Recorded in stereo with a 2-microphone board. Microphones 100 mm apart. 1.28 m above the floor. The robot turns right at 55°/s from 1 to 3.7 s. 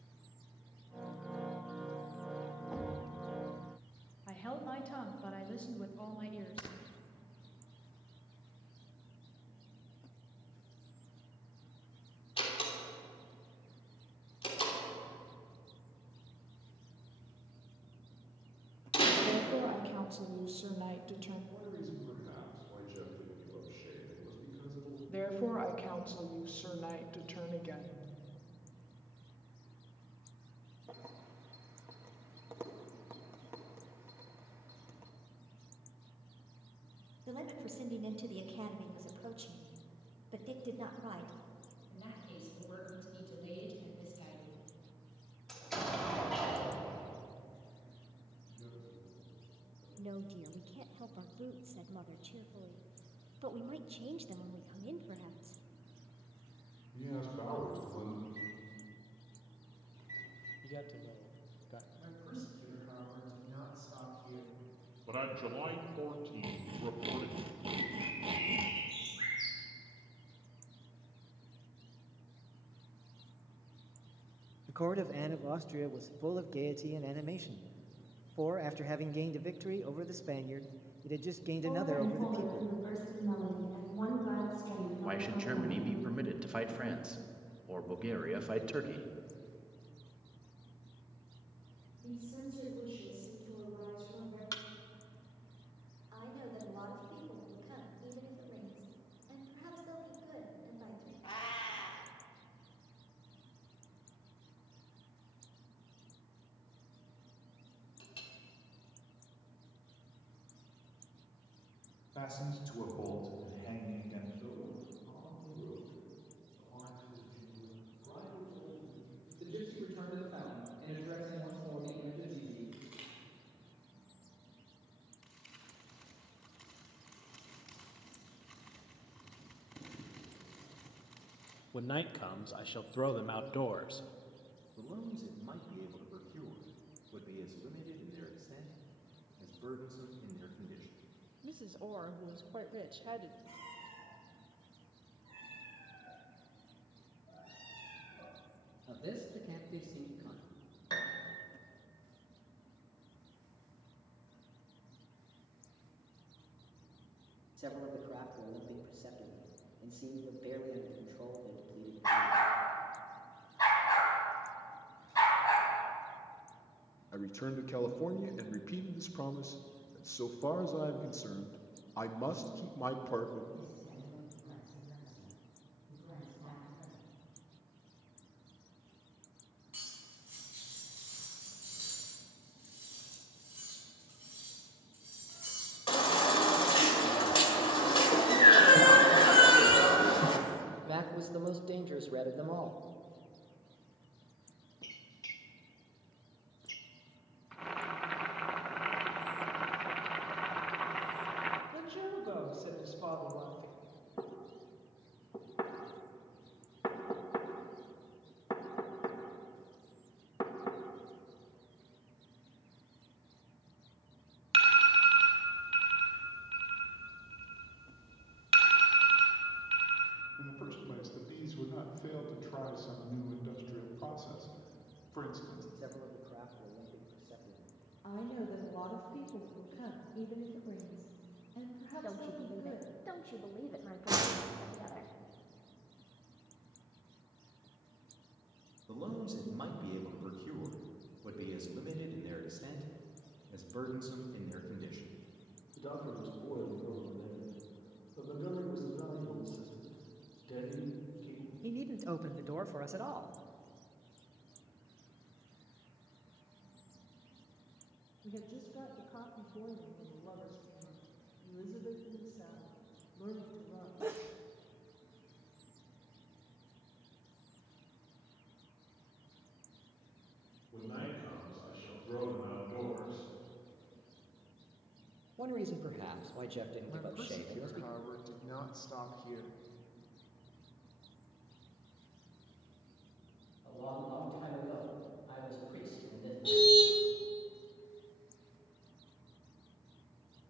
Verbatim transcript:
I held my tongue, but I listened with all my ears. Therefore I counsel you, Sir Knight, to turn... One reason, perhaps, why Jeff didn't give up shaving was because of a... Therefore I counsel you, Sir Knight, to turn again. The limit for sending into the academy was approaching, but Dick did not write. In that case, the work must be delayed and misguided. No, dear, we can't help our boots, said Mother cheerfully. But we might change them when we come in, perhaps. He asked Bauer to lend... You got to go. Got My persecutor, however, did not stop here. But on July fourteenth, reported... The court of Anne of Austria was full of gaiety and animation. For, after having gained a victory over the Spaniard, it had just gained another over the people. Why should Germany be permitted to fight France? Or Bulgaria fight Turkey? These censored wishes seem to arise from a very... I know that a lot of people will come, even if it rains. And perhaps they'll be good and buy three... Fastened to a bolt and hanging against the door on the roof. The Onyx's jewel bridled over the view. The gypsy returned to the fountain and addressing once more the image of Zizi. When night comes, I shall throw them outdoors. The loans it might be able to procure would be as limited in their extent as burdensome in their condition. Missus Orr, who was quite rich, had to... Of this, the captives seemed kind. Several of the craft were limping perceptibly, and seemed but barely under control of their depleted bodies. I returned to California and repeated this promise that so far as I am concerned, I must keep my part with me. That was the most dangerous rat of them all. Said his father, laughing. In the first place, the bees would not fail to try some new industrial process. For instance, several of the craft were limping perceptibly. I know that a lot of people will come, even if it rains. And perhaps Don't you believe good. it? Don't you believe it, my brother, said the other. The loans it might be able to procure would be as limited in their extent as burdensome in their condition. The doctor was boiling over negative, but Montgomery was a valuable assistant. Steady, capable. He needn't open the door for us at all. We had just got the coffee boiling when the lovers came up. Elizabeth in the saddle, learning to run. When night comes, I shall throw them outdoors. One reason, perhaps, why Jeff didn't give up shaving was because... however, did not stop here. A long, long time ago, I was a priest in this...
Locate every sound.
2.7 s a thud: 5° right (ahead or behind), 0.7 m; by 3.1 s 10° left (ahead or behind), 0.7 m
4.3 s a woman speaking: 10° left (ahead or behind), 1.4 m
6.6 s snoring: 55° left (ahead or behind), 1.2 m
12.4 s a door slam: 65° left (ahead or behind), 3 m
19.2 s a woman speaking: 85° right, 1.3 m
21.5 s a man speaking: 40° right (ahead or behind), 4 m
25.1 s a woman speaking: 15° left (ahead or behind), 1.6 m
30.9 s keys jangling: 20° right (ahead or behind), 1.4 m
37.3 s a woman speaking: 75° right (ahead or behind), 1.8 m
41.9 s a woman speaking: 65° left (ahead or behind), 6 m
45.5 s an explosion: centre (ahead or behind), 3 m
48.5 s a man speaking: 40° left (ahead or behind), 7.5 m
50.0 s a woman speaking: 85° right, 0.8 m
56.9 s a man speaking: 65° left (ahead or behind), 3.5 m
58.2 s a microwave: 35° right (ahead or behind), 5 m
60.6 s a man speaking: 65° left (ahead or behind), 0.9 m
62.0 s a man speaking: 40° right (ahead or behind), 5 m
65.1 s a man speaking: 60° right (ahead or behind), 1.4 m
66.4 s sawing: 65° right (ahead or behind), 1.0 m
67.8 s a bird: 50° right (ahead or behind), 5 m
74.7 s a man speaking: 30° right (ahead or behind), 0.5 m
81.6 s a woman speaking: 35° left (ahead or behind), 6 m
85.0 s a man speaking: 10° right (ahead or behind), 1.4 m
92.0 s a woman speaking: 60° right (ahead or behind), 4 m
94.5 s a thud: 35° left (ahead or behind), 1.1 m
96.1 s a woman speaking: 45° right (ahead or behind), 3.5 m
101.2 s a cat meowing: 60° left (ahead or behind), 2.0 m
108.0 s a clink: 60° left (ahead or behind), 2 m
112.2 s a man speaking: 55° left (ahead or behind), 3 m
114.3 s a man speaking: 55° left (ahead or behind), 6 m
119.4 s a man speaking: 65° right (ahead or behind), 3.5 m
122.7 s crushing: 15° right (ahead or behind), 5 m
125.2 s crumpling: 5° left (ahead or behind), 3.5 m
131.7 s a man speaking: 55° left (ahead or behind), 0.6 m
134.8 s a man speaking: 40° right (ahead or behind), 1.5 m
141.4 s a woman speaking: 55° right (ahead or behind), 0.7 m
143.4 s a cat meowing: 60° left (ahead or behind), 7 m
148.9 s a man speaking: 45° right (ahead or behind), 1.6 m
150.9 s a piano: 45° left (ahead or behind), 1.8 m
157.6 s a man speaking: 55° right (ahead or behind), 1.8 m
162.0 s a dog barking: 35° left (ahead or behind), 4 m
167.1 s a man speaking: 30° left (ahead or behind), 1.1 m
173.5 s a woman speaking: 65° right (ahead or behind), 5 m
179.7 s cutlery clinking: 20° right (ahead or behind), 6 m
185.9 s a baby crying: 60° left (ahead or behind), 1.7 m
190.8 s a man speaking: 60° right (ahead or behind), 1.0 m
194.8 s a squeak: 40° left (ahead or behind), 0.7 m
197.5 s boiling: 5° left (ahead or behind), 0.9 m
201.7 s a woman speaking: 70° right (ahead or behind), 2.5 m
204.2 s knocking: 45° left (ahead or behind), 1.2 m
214.5 s an alarm: 80° right, 2.5 m
220.4 s a man speaking: 40° left (ahead or behind), 3 m
225.8 s a man speaking: 45° right (ahead or behind), 1.1 m
228.0 s a woman speaking: 90° left, 1.4 m
232.0 s a woman speaking: 20° left (ahead or behind), 0.9 m
234.1 s a whoosh: 40° right (ahead or behind), 1.2 m
238.9 s a man speaking: 45° right (ahead or behind), 2 m
245.8 s a man speaking: 65° left (ahead or behind), 4.5 m
251.6 s a man speaking: 25° right (ahead or behind), 0.9 m
258.2 s a woman speaking: 35° left (ahead or behind), 1.4 m
264.0 s a sneeze: 25° right (ahead or behind), 0.5 m
270.7 s a man speaking: 50° left (ahead or behind), 5 m
275.4 s a man speaking: 75° right (ahead or behind), 1.2 m
276.9 s a man speaking: 45° left (ahead or behind), 1.2 m
283.6 s a man speaking: 65° left (ahead or behind), 7 m
286.4 s a car horn: 60° left (ahead or behind), 4 m